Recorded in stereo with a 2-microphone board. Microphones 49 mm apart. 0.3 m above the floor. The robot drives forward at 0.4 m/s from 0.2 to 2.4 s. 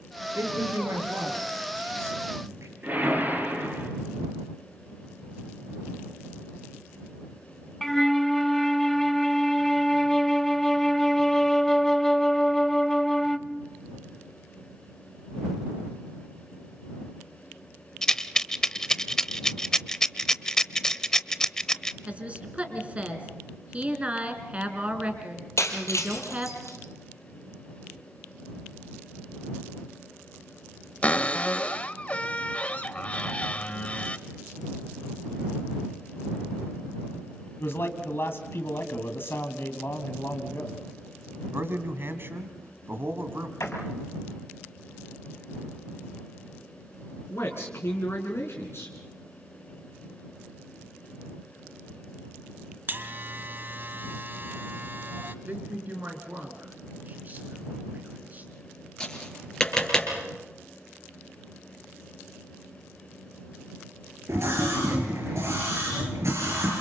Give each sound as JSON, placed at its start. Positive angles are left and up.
{"t": 0.3, "sound": "a man speaking", "side_deg": -70, "distance_m": 6.5}
{"t": 2.8, "sound": "a whoosh", "side_deg": -40, "distance_m": 5.0}
{"t": 7.8, "sound": "a flute", "side_deg": 5, "distance_m": 0.6}
{"t": 18.0, "sound": "a rattle", "side_deg": 10, "distance_m": 0.7}
{"t": 22.1, "sound": "a woman speaking", "side_deg": -25, "distance_m": 3.5}
{"t": 25.6, "sound": "breaking glass", "side_deg": 80, "distance_m": 3.0}
{"t": 31.0, "sound": "a cupboard door", "side_deg": 30, "distance_m": 0.8}
{"t": 37.6, "sound": "a man speaking", "side_deg": 50, "distance_m": 2.0}
{"t": 41.5, "sound": "a man speaking", "side_deg": -50, "distance_m": 2.5}
{"t": 43.6, "sound": "a door slam", "side_deg": 80, "distance_m": 5.0}
{"t": 47.3, "sound": "a man speaking", "side_deg": 55, "distance_m": 3.5}
{"t": 52.9, "sound": "a buzzer", "side_deg": -45, "distance_m": 1.1}
{"t": 55.5, "sound": "a man speaking", "side_deg": -35, "distance_m": 4.0}
{"t": 59.0, "sound": "tapping", "side_deg": 20, "distance_m": 4.5}
{"t": 64.3, "sound": "a scream", "side_deg": -70, "distance_m": 5.0}